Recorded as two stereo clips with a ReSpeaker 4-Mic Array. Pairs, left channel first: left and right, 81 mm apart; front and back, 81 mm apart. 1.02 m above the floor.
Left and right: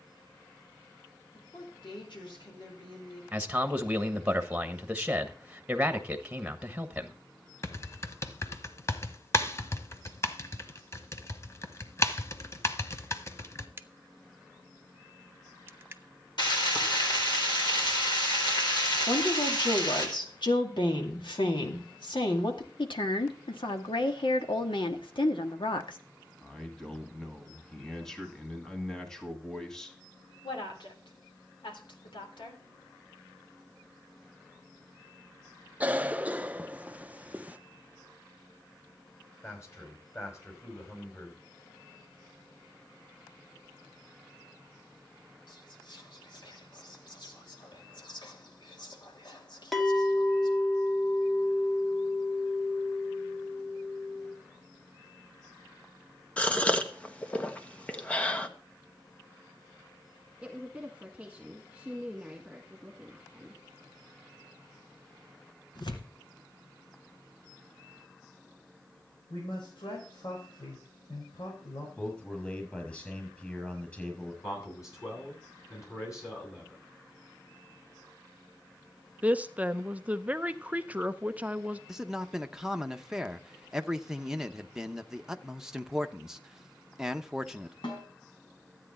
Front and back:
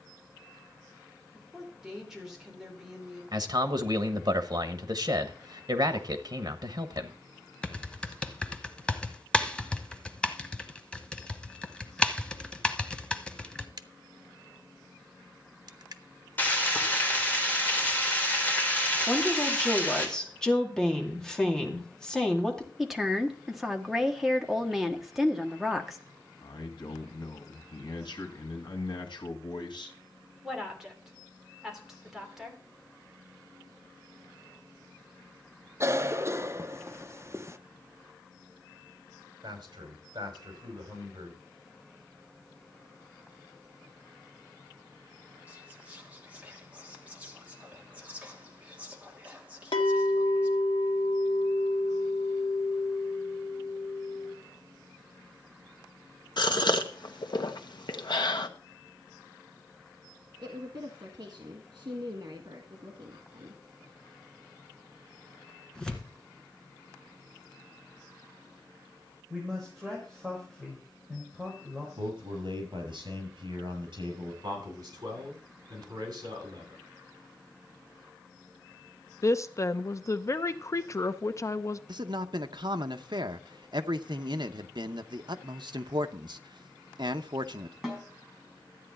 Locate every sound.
1.3 s a woman speaking: 95° left, 4 m
3.3 s a man speaking: 165° right, 1.2 m
7.6 s typing on a keyboard: 70° left, 1.0 m
13.8 s a crack: 150° right, 0.7 m
16.4 s frying: 70° left, 4 m
19.1 s a woman speaking: 80° left, 2 m
22.8 s a woman speaking: 95° left, 1.5 m
26.4 s a man speaking: 10° left, 2 m
30.4 s a woman speaking: 95° left, 3 m
35.8 s a cough: 150° right, 0.6 m
39.4 s a man speaking: 145° left, 5 m
45.5 s whispering: 110° left, 2.5 m
49.7 s a clink: straight ahead, 1.2 m
56.4 s a gasp: 20° left, 1.1 m
60.4 s a woman speaking: 170° right, 1.6 m
65.8 s tearing paper: 80° left, 2 m
69.3 s a man speaking: 90° left, 4.5 m
72.0 s a man speaking: 165° left, 6 m
74.4 s a man speaking: 140° left, 8.5 m
79.2 s a woman speaking: 25° right, 0.7 m
81.9 s a man speaking: 175° right, 0.8 m
87.8 s a snare drum: 95° left, 6 m